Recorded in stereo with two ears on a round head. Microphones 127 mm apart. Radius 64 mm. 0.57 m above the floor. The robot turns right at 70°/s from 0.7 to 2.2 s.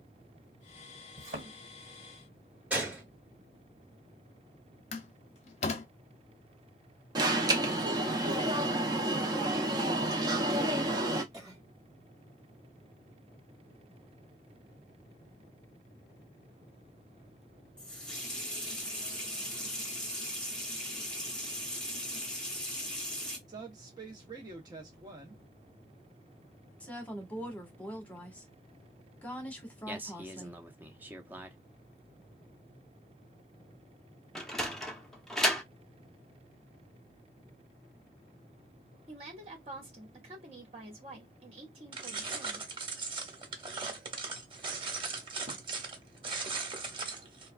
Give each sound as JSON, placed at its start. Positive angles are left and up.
{"t": 1.2, "sound": "a thud", "side_deg": -50, "distance_m": 1.7}
{"t": 2.7, "sound": "a gunshot", "side_deg": -10, "distance_m": 1.5}
{"t": 4.9, "sound": "a door slam", "side_deg": 45, "distance_m": 0.7}
{"t": 7.2, "sound": "an alarm", "side_deg": -25, "distance_m": 0.7}
{"t": 11.3, "sound": "a cough", "side_deg": -25, "distance_m": 1.3}
{"t": 17.8, "sound": "a running tap", "side_deg": 5, "distance_m": 0.9}
{"t": 23.5, "sound": "a woman speaking", "side_deg": -30, "distance_m": 0.8}
{"t": 26.8, "sound": "a woman speaking", "side_deg": 10, "distance_m": 1.1}
{"t": 29.9, "sound": "a man speaking", "side_deg": -15, "distance_m": 0.6}
{"t": 34.4, "sound": "a sliding door", "side_deg": 5, "distance_m": 0.6}
{"t": 39.1, "sound": "a woman speaking", "side_deg": -40, "distance_m": 1.7}
{"t": 41.9, "sound": "keys jangling", "side_deg": -35, "distance_m": 1.0}